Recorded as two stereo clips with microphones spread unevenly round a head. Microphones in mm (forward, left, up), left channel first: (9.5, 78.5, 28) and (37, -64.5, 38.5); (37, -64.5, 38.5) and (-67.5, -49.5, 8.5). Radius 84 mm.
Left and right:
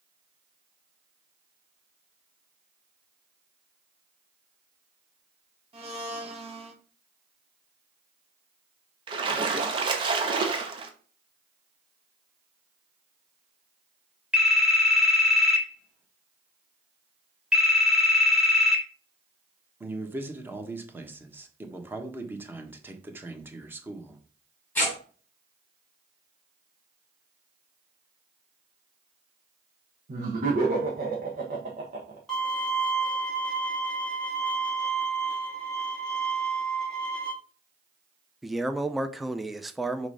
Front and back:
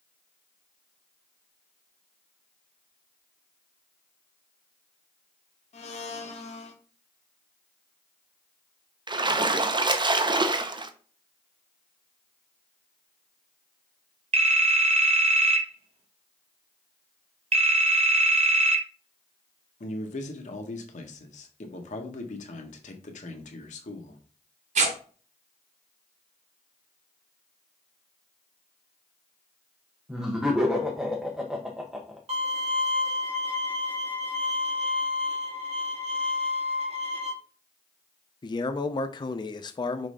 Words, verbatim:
When you've visited all these places, it will probably be time to take the train to your school. Guillermo Marconi is far more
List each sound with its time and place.
5.7 s a blender: 30° right, 1.3 m
9.1 s a splash: 140° right, 0.8 m
14.3 s a phone ringing: 165° right, 1.3 m
19.8 s a man speaking: 5° right, 1.3 m
24.8 s tearing paper: straight behind, 3.5 m
30.1 s laughter: 115° right, 1.3 m
32.3 s a violin: 175° right, 2 m
38.4 s a man speaking: 15° left, 0.6 m